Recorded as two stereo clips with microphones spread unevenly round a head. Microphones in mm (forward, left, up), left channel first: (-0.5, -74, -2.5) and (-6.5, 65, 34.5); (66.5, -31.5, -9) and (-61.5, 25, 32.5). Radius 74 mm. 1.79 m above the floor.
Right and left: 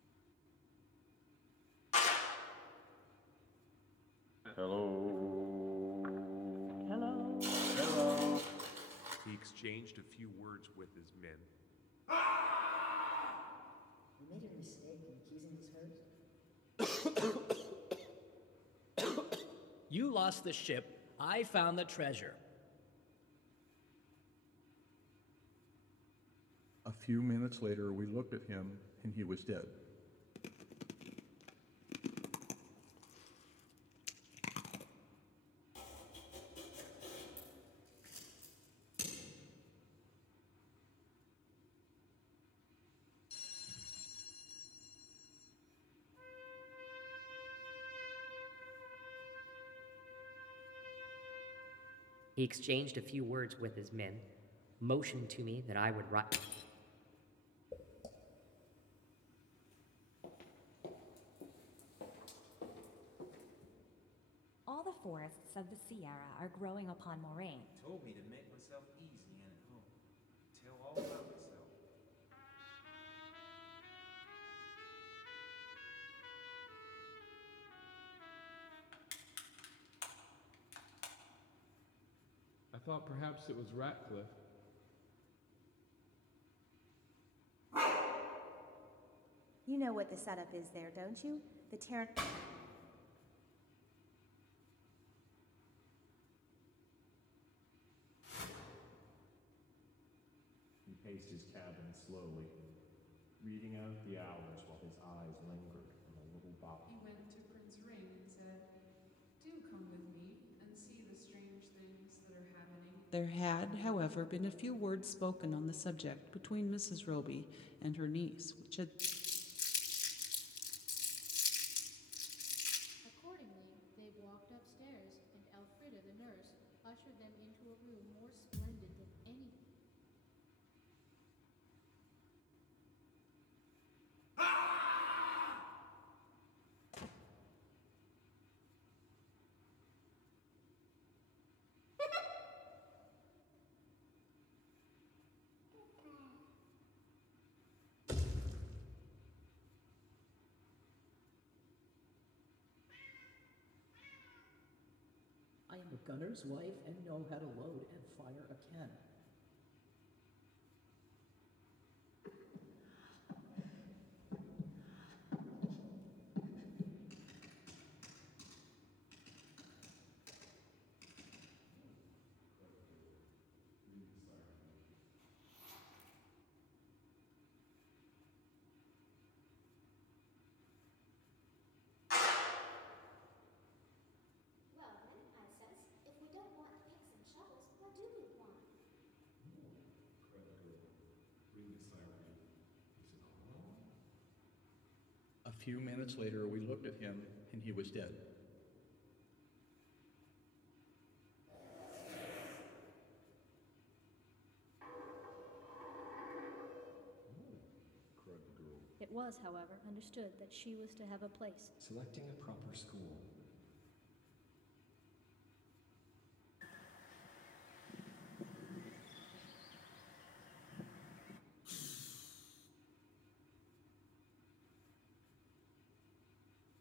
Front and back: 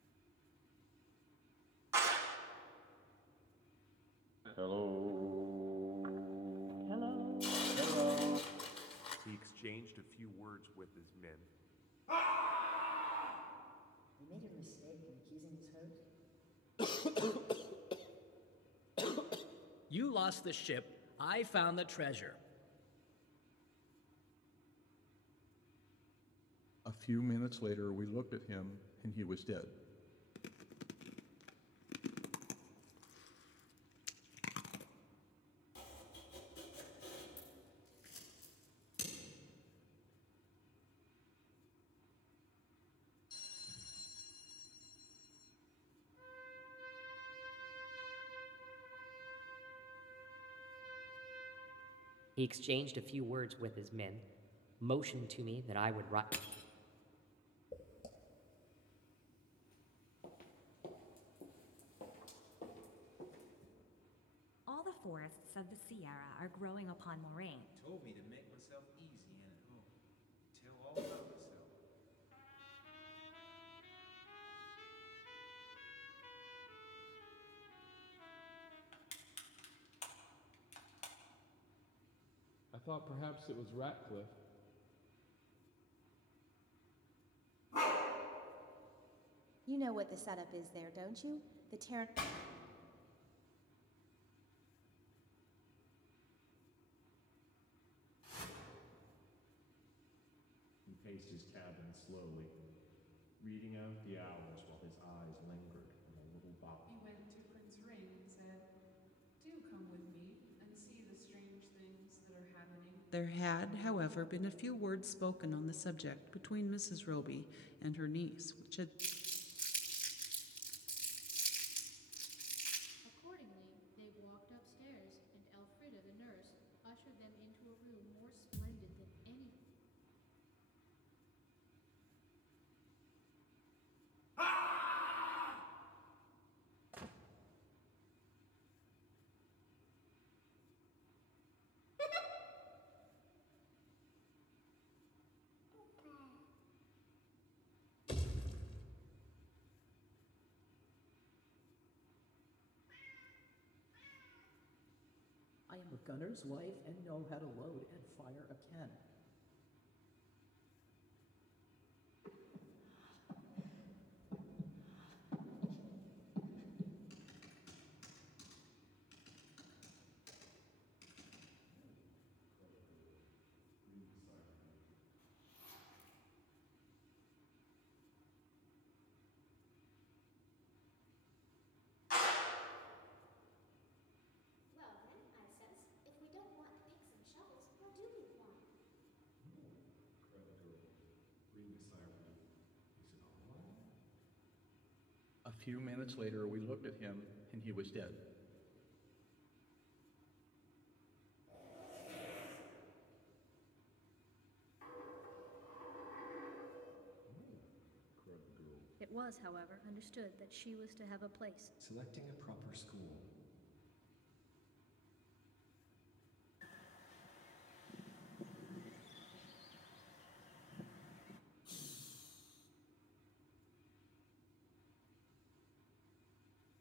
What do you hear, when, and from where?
1.9 s a clap: 135° right, 2 m
4.5 s singing: 155° left, 0.7 m
7.4 s tearing paper: 35° left, 2 m
9.2 s a man speaking: 100° right, 0.7 m
12.1 s a scream: 70° right, 2.5 m
14.2 s a man speaking: 110° right, 3 m
16.8 s a cough: 35° left, 0.6 m
19.9 s a man speaking: 45° right, 0.5 m
26.9 s a man speaking: 55° left, 0.5 m
30.4 s chewing: 35° right, 0.6 m
35.8 s chopping: 45° right, 4.5 m
37.4 s scissors: 10° right, 8.5 m
43.3 s a bell: 85° right, 0.8 m
46.2 s a trumpet: straight ahead, 9 m
52.4 s a man speaking: 115° left, 0.6 m
56.3 s crushing: 110° right, 0.9 m
57.7 s footsteps: 5° right, 2 m; by 63.7 s 70° right, 4 m
64.7 s a woman speaking: 20° right, 0.8 m
67.8 s a man speaking: 15° right, 2 m
71.0 s a whoosh: 30° left, 2.5 m
72.3 s a trumpet: 75° right, 1.6 m
78.9 s crushing: 70° right, 2 m
82.7 s a man speaking: 90° right, 0.7 m
87.7 s a dog barking: 20° left, 8.5 m
89.7 s a woman speaking: 140° left, 0.7 m
92.2 s a gunshot: 10° left, 3 m
98.2 s a whoosh: 85° right, 6.5 m
100.9 s a man speaking: 5° right, 1.7 m
106.9 s a woman speaking: 55° right, 8 m
113.1 s a woman speaking: 30° right, 0.8 m
119.0 s crumpling: 115° right, 3 m
123.0 s a woman speaking: 20° right, 2 m
128.5 s a thud: 25° left, 1.6 m
134.4 s a scream: 105° right, 2.5 m
136.9 s a gunshot: 135° right, 1.3 m
142.0 s a giggle: straight ahead, 2.5 m
145.7 s a child speaking: 45° left, 1.9 m
148.1 s a pop: 40° left, 2 m
152.9 s a cat meowing: 30° right, 4.5 m
155.7 s a woman speaking: 60° left, 0.9 m
162.2 s breathing: 80° right, 4 m
167.1 s typing on a keyboard: 10° right, 7 m
171.6 s a man speaking: 35° right, 8.5 m
175.2 s a zipper: 5° left, 7.5 m
182.1 s a clap: 60° right, 8.5 m
184.7 s a woman speaking: 30° left, 5.5 m
189.4 s a man speaking: 85° right, 7 m
195.4 s a man speaking: 125° right, 1.4 m
201.5 s a zipper: 65° right, 7 m
204.8 s a dropped coin: 15° left, 4.5 m
207.3 s a man speaking: 5° right, 1.6 m
209.0 s a woman speaking: 140° left, 0.6 m
211.8 s a man speaking: 25° right, 2.5 m
216.6 s a bird: 60° right, 1.0 m
221.7 s laughter: 90° right, 0.5 m